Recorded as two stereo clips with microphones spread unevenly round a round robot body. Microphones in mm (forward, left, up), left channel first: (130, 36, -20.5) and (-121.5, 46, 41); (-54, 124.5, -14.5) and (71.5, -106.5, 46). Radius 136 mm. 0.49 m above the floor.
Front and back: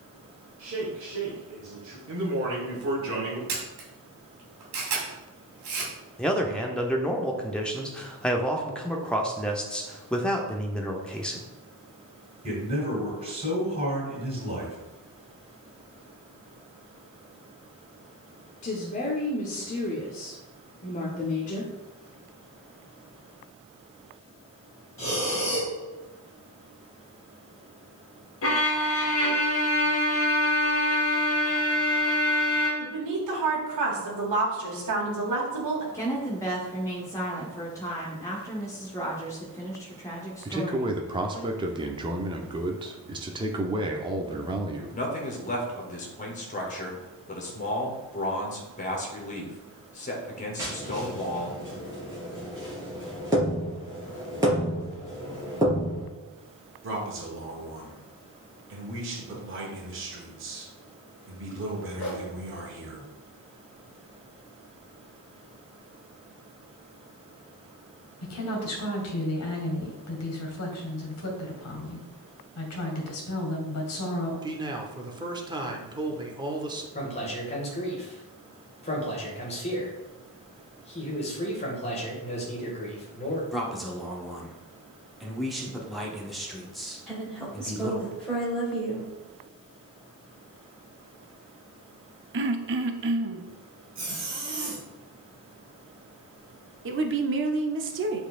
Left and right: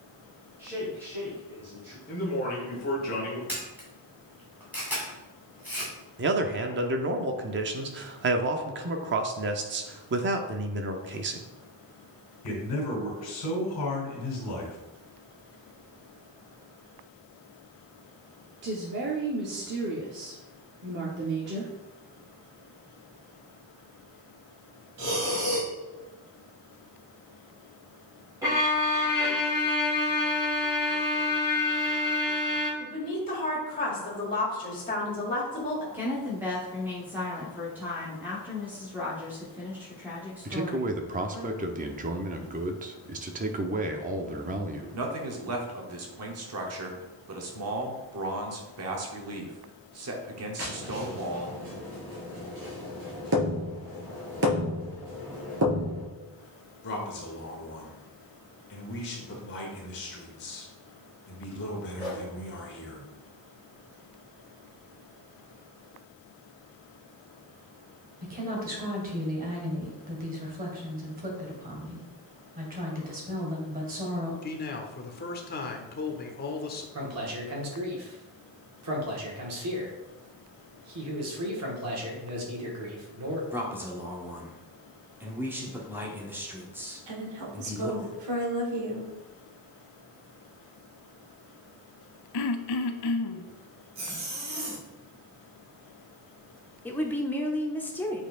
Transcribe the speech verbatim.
Shake, shake in the morning before joining. On the other hand, under normal conditions, I have often come across nests without any mineral casing. He had never worked so hard in his life. 'Tis very mysterious, remarked the Major. Beneath the hard crust of the lobsters found a delectable... Kenneth and Beth remained silent for a time after Missus Rogers had finished her tragic story. To take away the prospect of the enjoyment of goods is to take away all their value. Nothing is left of this quaint structure but a small bronze bas-relief set against the stone wall. Rob is a long one, and we should but bide in the streets and be little better than we are here. I cannot describe to you the agony that these reflections inflicted upon me. I tried to dispel them, but sorrow... She now, for the first time, told me all this... From pleasure comes grief. From pleasure comes fear. He who is free from pleasure knows neither grief nor... Rob is a long one, and we should but light in the streets. Heaven help us both, for I love you. It would be merely mysterious.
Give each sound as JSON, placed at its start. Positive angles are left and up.
{"t": 0.6, "sound": "a man speaking", "azimuth_deg": -145, "distance_m": 2.0}
{"t": 2.1, "sound": "a man speaking", "azimuth_deg": 150, "distance_m": 1.6}
{"t": 3.5, "sound": "a camera shutter", "azimuth_deg": -150, "distance_m": 2.5}
{"t": 6.2, "sound": "a man speaking", "azimuth_deg": -55, "distance_m": 0.7}
{"t": 12.4, "sound": "a man speaking", "azimuth_deg": 110, "distance_m": 3.0}
{"t": 18.6, "sound": "a woman speaking", "azimuth_deg": -15, "distance_m": 1.0}
{"t": 25.0, "sound": "breathing", "azimuth_deg": -75, "distance_m": 2.5}
{"t": 28.4, "sound": "a violin", "azimuth_deg": 20, "distance_m": 1.9}
{"t": 32.8, "sound": "a woman speaking", "azimuth_deg": 180, "distance_m": 1.7}
{"t": 35.9, "sound": "a woman speaking", "azimuth_deg": 40, "distance_m": 1.1}
{"t": 40.5, "sound": "a man speaking", "azimuth_deg": -105, "distance_m": 0.7}
{"t": 44.9, "sound": "a man speaking", "azimuth_deg": -35, "distance_m": 1.3}
{"t": 50.6, "sound": "tapping", "azimuth_deg": -105, "distance_m": 3.5}
{"t": 56.8, "sound": "a man speaking", "azimuth_deg": 135, "distance_m": 1.6}
{"t": 62.0, "sound": "a whoosh", "azimuth_deg": 45, "distance_m": 2.0}
{"t": 68.2, "sound": "a woman speaking", "azimuth_deg": 0, "distance_m": 2.5}
{"t": 74.4, "sound": "a man speaking", "azimuth_deg": 95, "distance_m": 1.1}
{"t": 77.0, "sound": "a man speaking", "azimuth_deg": -45, "distance_m": 1.9}
{"t": 83.5, "sound": "a man speaking", "azimuth_deg": 45, "distance_m": 1.1}
{"t": 87.1, "sound": "a woman speaking", "azimuth_deg": -80, "distance_m": 2.0}
{"t": 92.3, "sound": "throat clearing", "azimuth_deg": 145, "distance_m": 0.5}
{"t": 94.0, "sound": "a zipper", "azimuth_deg": -120, "distance_m": 2.5}
{"t": 96.8, "sound": "a woman speaking", "azimuth_deg": 170, "distance_m": 0.8}